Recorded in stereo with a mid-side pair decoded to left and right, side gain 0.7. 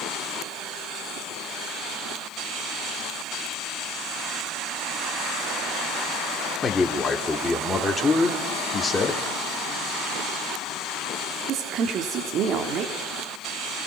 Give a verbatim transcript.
My good wife will be a mother to her, he said. This country suits me all right.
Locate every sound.
6.6 s a man speaking: 15° left, 3.5 m
11.5 s a woman speaking: 45° right, 3 m